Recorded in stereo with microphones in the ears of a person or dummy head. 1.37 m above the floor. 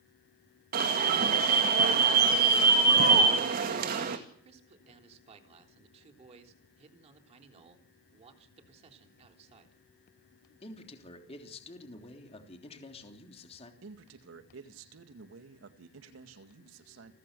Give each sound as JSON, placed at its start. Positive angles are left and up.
{"t": 0.7, "sound": "an alarm", "side_deg": -45, "distance_m": 2.5}
{"t": 4.4, "sound": "a man speaking", "side_deg": -35, "distance_m": 3.5}
{"t": 10.6, "sound": "a man speaking", "side_deg": 30, "distance_m": 3.5}
{"t": 13.8, "sound": "a man speaking", "side_deg": -65, "distance_m": 2.0}